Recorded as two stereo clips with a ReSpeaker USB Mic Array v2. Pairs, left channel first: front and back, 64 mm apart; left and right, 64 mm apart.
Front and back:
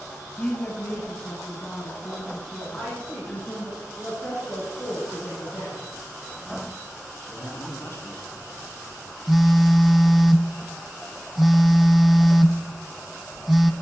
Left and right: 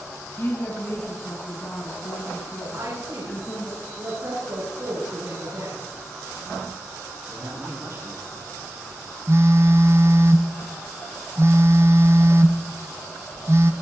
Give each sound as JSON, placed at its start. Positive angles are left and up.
{"t": 0.4, "sound": "a woman speaking", "azimuth_deg": 60, "distance_m": 1.9}
{"t": 2.7, "sound": "a woman speaking", "azimuth_deg": -70, "distance_m": 9.5}
{"t": 7.3, "sound": "a man speaking", "azimuth_deg": -45, "distance_m": 6.0}
{"t": 9.3, "sound": "a phone buzzing", "azimuth_deg": -90, "distance_m": 0.6}